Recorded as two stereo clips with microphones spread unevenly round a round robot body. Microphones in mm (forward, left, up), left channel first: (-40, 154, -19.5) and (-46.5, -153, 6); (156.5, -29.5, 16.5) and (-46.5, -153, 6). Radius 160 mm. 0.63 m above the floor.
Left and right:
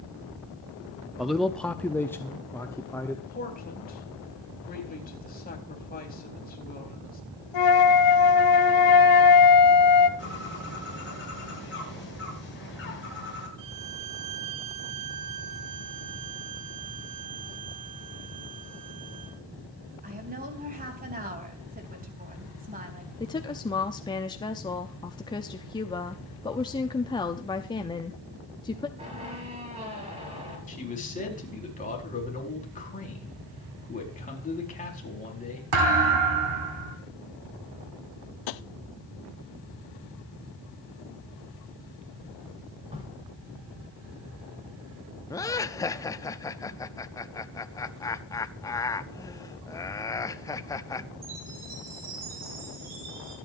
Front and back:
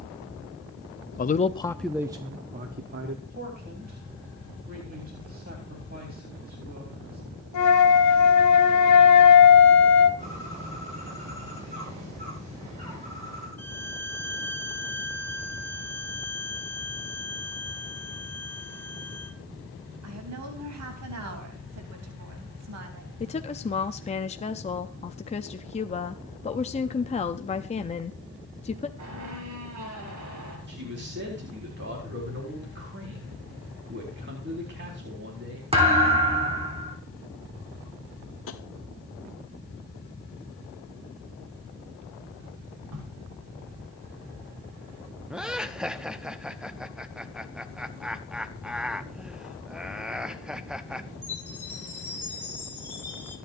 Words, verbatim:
A little population occupied it. Portland, greatly to the sacrifice of its dwellings. I have known her half an hour, said Winterbourne, smiling. They took a small Spanish vessel off the coast of Cuba, but were soon compelled by famine to put... She was said to be the daughter of an old crane who had come to the castle one day.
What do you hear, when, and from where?
1.2 s a man speaking: 5° left, 0.8 m; by 3.2 s 170° left, 1.3 m
3.3 s a man speaking: 150° left, 4 m
7.5 s a flute: 60° left, 1.4 m
10.2 s a bird: 145° left, 9.5 m
13.6 s a violin: 50° right, 1.4 m
20.0 s a woman speaking: 155° right, 3.5 m
23.2 s a woman speaking: 45° left, 0.7 m
29.0 s a squeak: 165° right, 7 m
30.7 s a man speaking: 155° left, 4.5 m
35.7 s a thud: 80° right, 4 m
38.5 s tapping: 75° left, 0.5 m
42.9 s a crack: 165° right, 6.5 m
45.3 s laughter: 135° left, 0.6 m
51.2 s a chime: 50° right, 9.5 m